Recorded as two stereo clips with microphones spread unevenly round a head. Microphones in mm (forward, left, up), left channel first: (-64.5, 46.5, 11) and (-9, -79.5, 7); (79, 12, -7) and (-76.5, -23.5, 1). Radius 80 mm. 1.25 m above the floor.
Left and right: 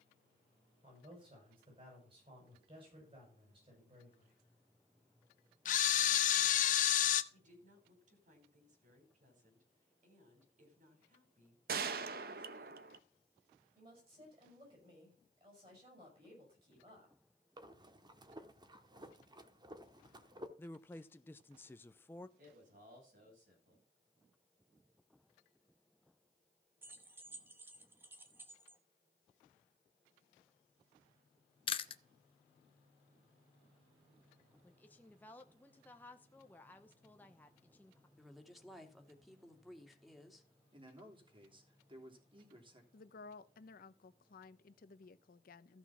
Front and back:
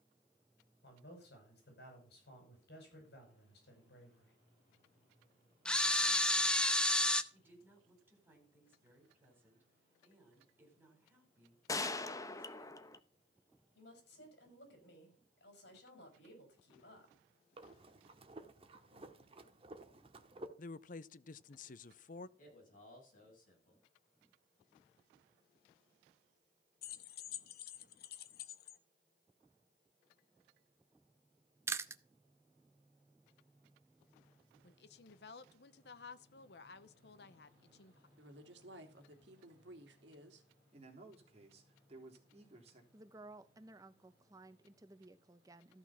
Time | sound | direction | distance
0.8 | a man speaking | 10° right | 6 m
5.7 | a camera shutter | 100° left | 0.7 m
7.3 | a woman speaking | 90° right | 4 m
11.7 | a gunshot | 60° right | 0.8 m
13.8 | a woman speaking | 5° right | 6 m
17.6 | breathing | 120° right | 1.3 m
20.6 | a woman speaking | 40° left | 0.5 m
22.4 | a man speaking | 25° right | 6.5 m
26.8 | keys jangling | 10° left | 0.8 m
31.7 | chewing | 130° left | 0.6 m
34.6 | a woman speaking | 35° left | 0.7 m
38.2 | a woman speaking | 155° right | 2.5 m
40.7 | a man speaking | 115° right | 3.5 m
42.9 | a woman speaking | 125° left | 0.8 m